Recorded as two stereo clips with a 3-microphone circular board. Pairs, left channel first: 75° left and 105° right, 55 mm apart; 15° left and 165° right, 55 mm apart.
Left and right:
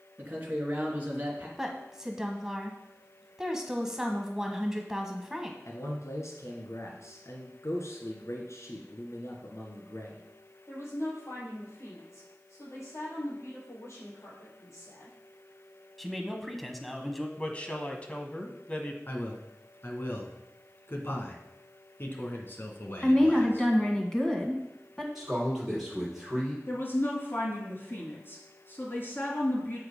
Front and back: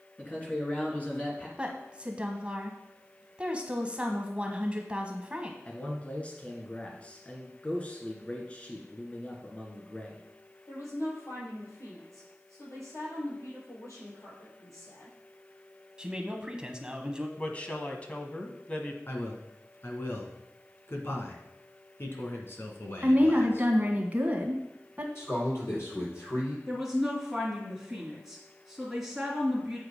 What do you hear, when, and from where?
0.2 s a man speaking: 45° right, 3 m
1.6 s a woman speaking: 165° right, 1.4 m
5.7 s a man speaking: 80° left, 2.0 m
10.7 s a woman speaking: 40° left, 5 m
16.0 s a man speaking: 160° left, 1.1 m
17.4 s a woman speaking: 45° left, 1.1 m
19.1 s a man speaking: 40° left, 2 m
23.0 s a woman speaking: 145° left, 1.9 m
25.1 s a man speaking: 25° right, 5 m
26.7 s a woman speaking: 100° left, 2.5 m